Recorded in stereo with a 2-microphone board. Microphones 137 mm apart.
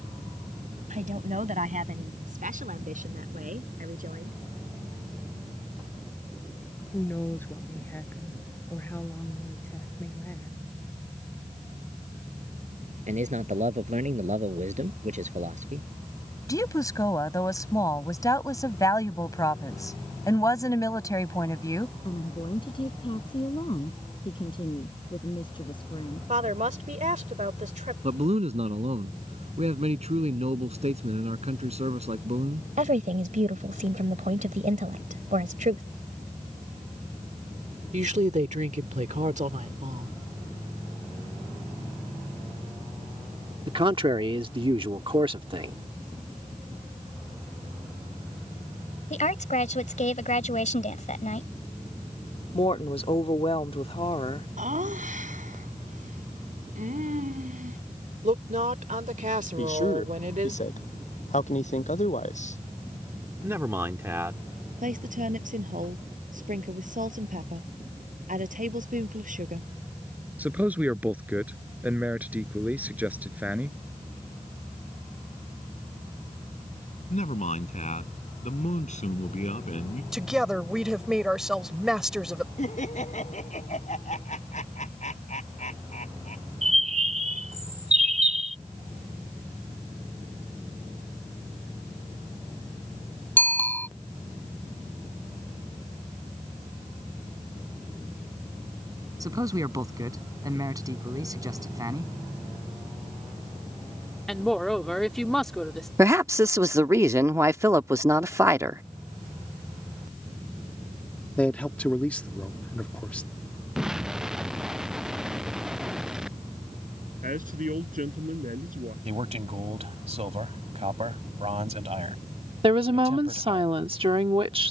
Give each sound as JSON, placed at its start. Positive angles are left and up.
{"t": 0.9, "sound": "a woman speaking", "side_deg": -65}
{"t": 6.9, "sound": "a woman speaking", "side_deg": 15}
{"t": 13.1, "sound": "a man speaking", "side_deg": -60}
{"t": 16.5, "sound": "a woman speaking", "side_deg": 25}
{"t": 22.1, "sound": "a woman speaking", "side_deg": 35}
{"t": 26.3, "sound": "a woman speaking", "side_deg": -60}
{"t": 28.0, "sound": "a man speaking", "side_deg": -50}
{"t": 32.8, "sound": "a woman speaking", "side_deg": -65}
{"t": 37.9, "sound": "a woman speaking", "side_deg": -60}
{"t": 43.7, "sound": "a man speaking", "side_deg": -40}
{"t": 49.1, "sound": "a woman speaking", "side_deg": 60}
{"t": 52.5, "sound": "a woman speaking", "side_deg": 45}
{"t": 54.6, "sound": "laughter", "side_deg": -70}
{"t": 58.2, "sound": "a woman speaking", "side_deg": -65}
{"t": 59.6, "sound": "a man speaking", "side_deg": 60}
{"t": 63.4, "sound": "a man speaking", "side_deg": -20}
{"t": 64.8, "sound": "a woman speaking", "side_deg": -70}
{"t": 70.4, "sound": "a man speaking", "side_deg": -10}
{"t": 77.1, "sound": "a man speaking", "side_deg": 60}
{"t": 80.1, "sound": "a woman speaking", "side_deg": -5}
{"t": 82.6, "sound": "laughter", "side_deg": 60}
{"t": 86.6, "sound": "a bird", "side_deg": -55}
{"t": 93.4, "sound": "a bicycle bell", "side_deg": 15}
{"t": 99.2, "sound": "a man speaking", "side_deg": -25}
{"t": 104.3, "sound": "a woman speaking", "side_deg": 5}
{"t": 106.0, "sound": "a woman speaking", "side_deg": -20}
{"t": 111.4, "sound": "a man speaking", "side_deg": 10}
{"t": 113.8, "sound": "an explosion", "side_deg": -5}
{"t": 117.2, "sound": "a man speaking", "side_deg": -75}
{"t": 119.0, "sound": "a man speaking", "side_deg": -50}
{"t": 122.6, "sound": "a woman speaking", "side_deg": -40}